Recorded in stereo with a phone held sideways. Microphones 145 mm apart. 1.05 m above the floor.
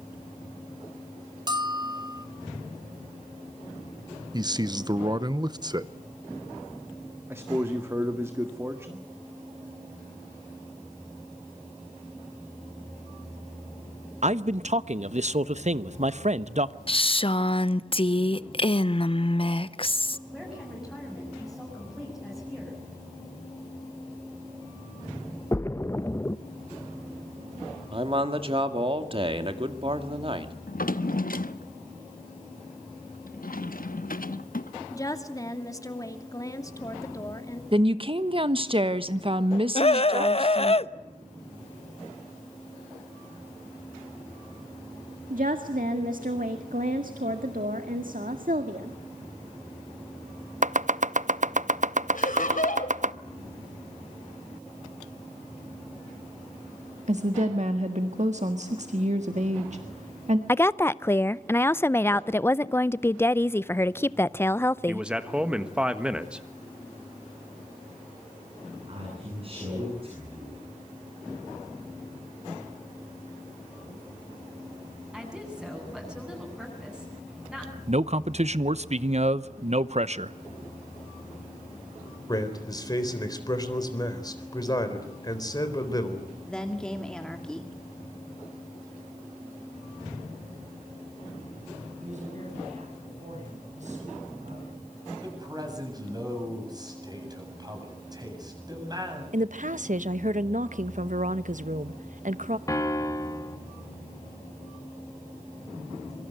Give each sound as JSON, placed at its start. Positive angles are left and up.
{"t": 1.5, "sound": "a bell", "side_deg": -30, "distance_m": 1.7}
{"t": 4.3, "sound": "a man speaking", "side_deg": -30, "distance_m": 0.9}
{"t": 7.3, "sound": "a man speaking", "side_deg": -20, "distance_m": 1.7}
{"t": 14.2, "sound": "a man speaking", "side_deg": -55, "distance_m": 0.8}
{"t": 16.9, "sound": "a woman speaking", "side_deg": 40, "distance_m": 0.9}
{"t": 20.3, "sound": "a woman speaking", "side_deg": -5, "distance_m": 6.5}
{"t": 25.5, "sound": "a splash", "side_deg": 20, "distance_m": 0.6}
{"t": 27.9, "sound": "a man speaking", "side_deg": -40, "distance_m": 2.5}
{"t": 30.7, "sound": "a drawer", "side_deg": 80, "distance_m": 0.9}
{"t": 34.9, "sound": "a woman speaking", "side_deg": 25, "distance_m": 2.5}
{"t": 37.7, "sound": "a woman speaking", "side_deg": -40, "distance_m": 1.2}
{"t": 39.8, "sound": "a scream", "side_deg": 45, "distance_m": 0.8}
{"t": 45.3, "sound": "a woman speaking", "side_deg": -70, "distance_m": 1.8}
{"t": 50.6, "sound": "chopping", "side_deg": -60, "distance_m": 0.5}
{"t": 52.1, "sound": "laughter", "side_deg": 70, "distance_m": 5.0}
{"t": 57.1, "sound": "a woman speaking", "side_deg": -55, "distance_m": 1.5}
{"t": 60.5, "sound": "a woman speaking", "side_deg": 15, "distance_m": 0.6}
{"t": 64.9, "sound": "a man speaking", "side_deg": -10, "distance_m": 1.5}
{"t": 68.9, "sound": "a man speaking", "side_deg": -40, "distance_m": 9.5}
{"t": 75.1, "sound": "a woman speaking", "side_deg": -5, "distance_m": 9.5}
{"t": 77.9, "sound": "a man speaking", "side_deg": -50, "distance_m": 0.8}
{"t": 82.3, "sound": "a man speaking", "side_deg": 30, "distance_m": 4.0}
{"t": 86.5, "sound": "a woman speaking", "side_deg": 5, "distance_m": 2.5}
{"t": 92.0, "sound": "a man speaking", "side_deg": -55, "distance_m": 9.0}
{"t": 95.2, "sound": "a man speaking", "side_deg": -30, "distance_m": 8.5}
{"t": 99.3, "sound": "a woman speaking", "side_deg": -60, "distance_m": 1.0}
{"t": 102.7, "sound": "a piano", "side_deg": 25, "distance_m": 2.0}